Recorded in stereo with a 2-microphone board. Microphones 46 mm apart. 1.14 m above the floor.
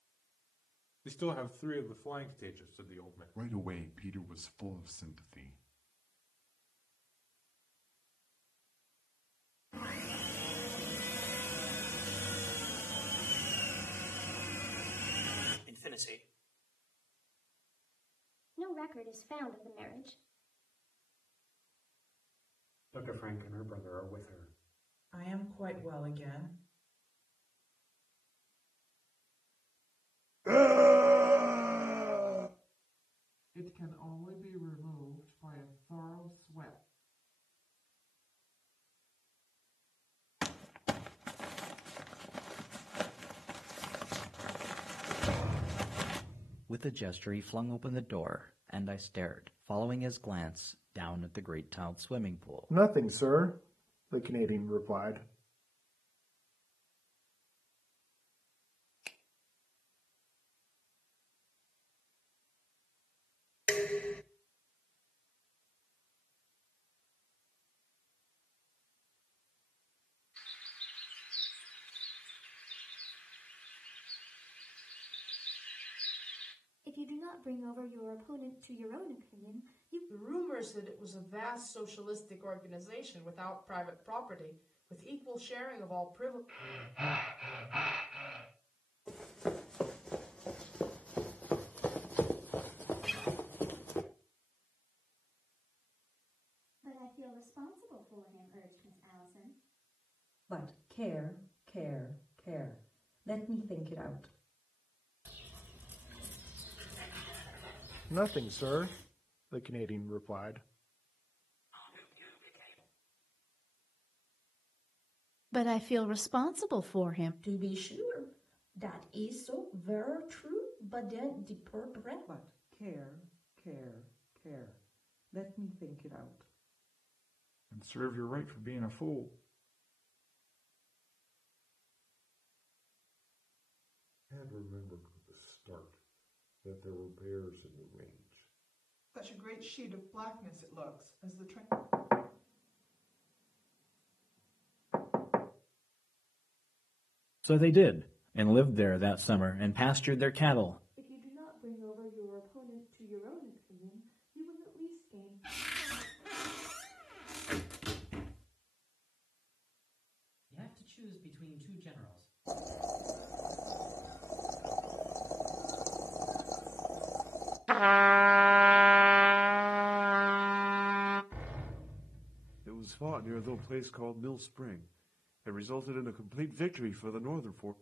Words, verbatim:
We still have three of the flying stages, said the old man. Right away, Peter was full of sympathy. Infinity. No record is found of the marriage. Doctor Frank and her brother are with her. I am quite well again. It can only be removed by a thorough sweat. With a gesture, he flung open the door, and I stared, following his glance down at the great tiled swimming pool. Nothing, sir, the Canadian replied. If you do not bring over your opponent to your own opinion, you... The rumor said it was a vast socialistic organization without private property, with equal sharing of all privilege. But I feel responsible for him, urged Miss Allison. But care, care, care. Let me think it out. Nothing, sir, the Canadian replied. But I feel responsible for him. To be sure, that is so very true, but then the portrait. But care, care, care. Let me think it out. And serve you right for being a fool. I had remembered at the start that there were bears in the range. Such a great sheet of blackness it looks, as the train... So they did, and lived there that summer, and pastured their cattle. If you do not bring over your opponent to your own opinion, you will at least gain... You have to choose between two generals. It was fought near a little place called Mill Spring. It resulted in a complete victory for the Northern Force.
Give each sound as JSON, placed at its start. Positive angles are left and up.
{"t": 1.1, "sound": "a man speaking", "side_deg": 35, "distance_m": 1.1}
{"t": 3.4, "sound": "a man speaking", "side_deg": -30, "distance_m": 1.5}
{"t": 9.7, "sound": "sawing", "side_deg": 60, "distance_m": 1.7}
{"t": 15.7, "sound": "a man speaking", "side_deg": 70, "distance_m": 1.7}
{"t": 18.6, "sound": "a woman speaking", "side_deg": 25, "distance_m": 2.5}
{"t": 22.9, "sound": "a man speaking", "side_deg": 70, "distance_m": 3.0}
{"t": 25.1, "sound": "a woman speaking", "side_deg": 10, "distance_m": 9.5}
{"t": 30.5, "sound": "a shout", "side_deg": -65, "distance_m": 0.9}
{"t": 33.5, "sound": "a woman speaking", "side_deg": 40, "distance_m": 8.5}
{"t": 40.4, "sound": "crumpling", "side_deg": -5, "distance_m": 1.2}
{"t": 45.2, "sound": "a sliding door", "side_deg": -65, "distance_m": 7.0}
{"t": 46.7, "sound": "a man speaking", "side_deg": -35, "distance_m": 0.5}
{"t": 52.7, "sound": "a man speaking", "side_deg": -70, "distance_m": 1.0}
{"t": 59.0, "sound": "a finger snap", "side_deg": -10, "distance_m": 0.8}
{"t": 63.7, "sound": "dishes clattering", "side_deg": 25, "distance_m": 0.6}
{"t": 70.4, "sound": "a bird", "side_deg": 20, "distance_m": 3.0}
{"t": 76.9, "sound": "a woman speaking", "side_deg": -60, "distance_m": 2.5}
{"t": 80.1, "sound": "a woman speaking", "side_deg": 0, "distance_m": 4.5}
{"t": 86.5, "sound": "breathing", "side_deg": -15, "distance_m": 4.5}
{"t": 89.1, "sound": "running footsteps", "side_deg": 15, "distance_m": 3.0}
{"t": 93.0, "sound": "a guitar", "side_deg": 5, "distance_m": 1.0}
{"t": 96.8, "sound": "a woman speaking", "side_deg": -85, "distance_m": 8.0}
{"t": 100.5, "sound": "a woman speaking", "side_deg": 10, "distance_m": 6.0}
{"t": 105.2, "sound": "footsteps", "side_deg": -45, "distance_m": 10.0}
{"t": 108.1, "sound": "a man speaking", "side_deg": 20, "distance_m": 0.5}
{"t": 111.7, "sound": "whispering", "side_deg": 70, "distance_m": 3.0}
{"t": 115.5, "sound": "a woman speaking", "side_deg": -5, "distance_m": 0.6}
{"t": 117.4, "sound": "a woman speaking", "side_deg": 0, "distance_m": 5.0}
{"t": 122.3, "sound": "a woman speaking", "side_deg": -20, "distance_m": 2.0}
{"t": 127.7, "sound": "a man speaking", "side_deg": 45, "distance_m": 0.9}
{"t": 134.3, "sound": "a man speaking", "side_deg": -65, "distance_m": 3.5}
{"t": 139.2, "sound": "a woman speaking", "side_deg": -25, "distance_m": 7.0}
{"t": 141.7, "sound": "knocking", "side_deg": -70, "distance_m": 1.0}
{"t": 147.4, "sound": "a man speaking", "side_deg": 40, "distance_m": 0.6}
{"t": 151.0, "sound": "a woman speaking", "side_deg": -75, "distance_m": 3.0}
{"t": 155.4, "sound": "a cupboard door", "side_deg": 5, "distance_m": 0.9}
{"t": 160.5, "sound": "a man speaking", "side_deg": -15, "distance_m": 5.5}
{"t": 162.5, "sound": "boiling", "side_deg": 70, "distance_m": 0.9}
{"t": 167.7, "sound": "a trumpet", "side_deg": -20, "distance_m": 0.7}
{"t": 171.3, "sound": "a sliding door", "side_deg": -35, "distance_m": 2.5}
{"t": 172.7, "sound": "a man speaking", "side_deg": -45, "distance_m": 0.7}